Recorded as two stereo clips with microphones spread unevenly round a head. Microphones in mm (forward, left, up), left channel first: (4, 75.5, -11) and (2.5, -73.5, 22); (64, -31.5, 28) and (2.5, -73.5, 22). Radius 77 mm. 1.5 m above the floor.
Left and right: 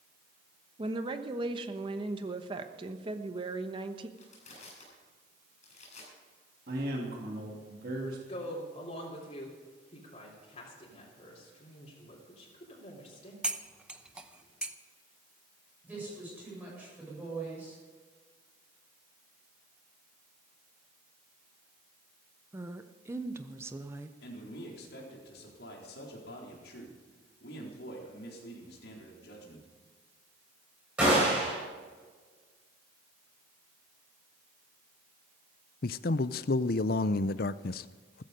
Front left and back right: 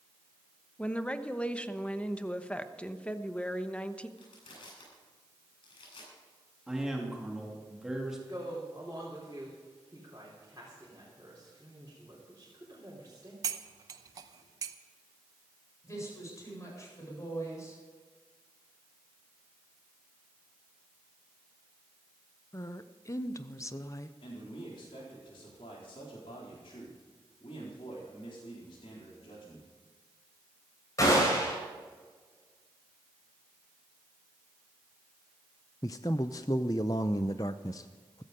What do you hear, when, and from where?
0.8 s a woman speaking: 40° right, 1.2 m
4.2 s crushing: 40° left, 8.5 m
6.7 s a man speaking: 60° right, 3 m
8.3 s a woman speaking: 140° left, 3.5 m
13.4 s cutlery clinking: 155° right, 0.7 m
15.8 s a woman speaking: 15° right, 8 m
22.5 s a woman speaking: 15° right, 0.9 m
24.2 s a man speaking: 70° left, 4 m
31.0 s a gunshot: 10° right, 9.5 m
35.8 s a man speaking: 75° left, 0.5 m